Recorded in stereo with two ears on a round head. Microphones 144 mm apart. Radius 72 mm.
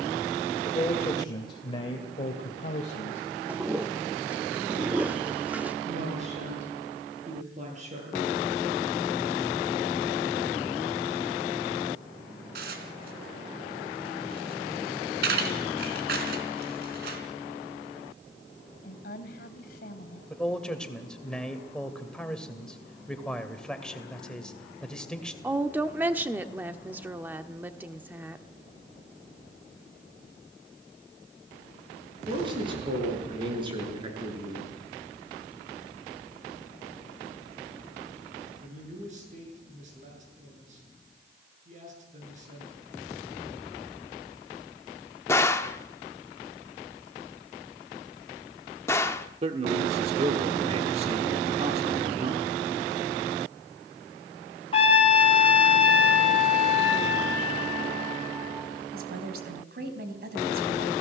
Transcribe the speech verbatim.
All judgment made or proposals. White shirt. With white shirt. All judgment, nay, or comparisons require reflection, that is, a distinction. Oh, don't mention it, laughed Mister Aladdin, lifting his hat. What's this called an answer effectively? When you restate this last clause, he asks them to say. Certainly, this is still what we may have seen in the constant, huh? His brothers and a great many others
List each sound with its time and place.
0.7 s a man speaking: 20° left (ahead or behind), 2.5 m; by 3.2 s 50° left (ahead or behind), 3 m
3.5 s a toilet flushing: 10° right (ahead or behind), 0.9 m
5.8 s a woman speaking: 45° right (ahead or behind), 8.5 m
12.6 s dishes clattering: 70° right (ahead or behind), 3.5 m
18.8 s a woman speaking: 60° left (ahead or behind), 2.5 m
20.3 s a man speaking: 5° left (ahead or behind), 2 m
25.4 s a woman speaking: 10° right (ahead or behind), 1.1 m
32.3 s a man speaking: 30° right (ahead or behind), 6.5 m
38.6 s a man speaking: 50° right (ahead or behind), 8.5 m
45.3 s a gunshot: 15° left (ahead or behind), 0.9 m
49.4 s a man speaking: 40° right (ahead or behind), 1.4 m
54.7 s a trumpet: 35° left (ahead or behind), 3 m
58.9 s a woman speaking: 65° right (ahead or behind), 3.5 m